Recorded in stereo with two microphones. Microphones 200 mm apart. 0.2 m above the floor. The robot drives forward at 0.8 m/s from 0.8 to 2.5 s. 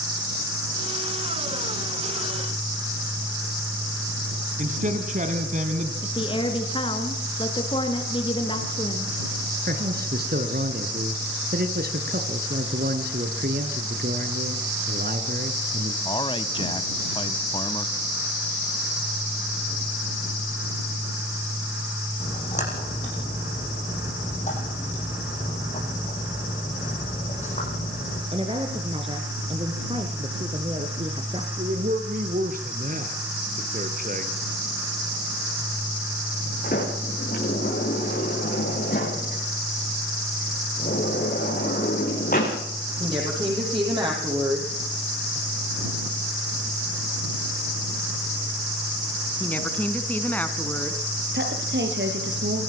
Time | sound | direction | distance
4.6 | a man speaking | 40° right (ahead or behind) | 1.6 m
6.0 | a woman speaking | 25° left (ahead or behind) | 3.5 m
9.7 | a man speaking | 50° right (ahead or behind) | 3 m
16.1 | a man speaking | 25° left (ahead or behind) | 1.0 m
22.2 | a splash | 35° left (ahead or behind) | 8.5 m
28.3 | a woman speaking | 30° right (ahead or behind) | 2.5 m
31.6 | a man speaking | 45° right (ahead or behind) | 2.5 m
36.6 | a sliding door | 45° left (ahead or behind) | 9 m
43.0 | a woman speaking | 25° right (ahead or behind) | 8.5 m
49.4 | a woman speaking | 10° left (ahead or behind) | 2 m
51.3 | a woman speaking | 65° right (ahead or behind) | 5 m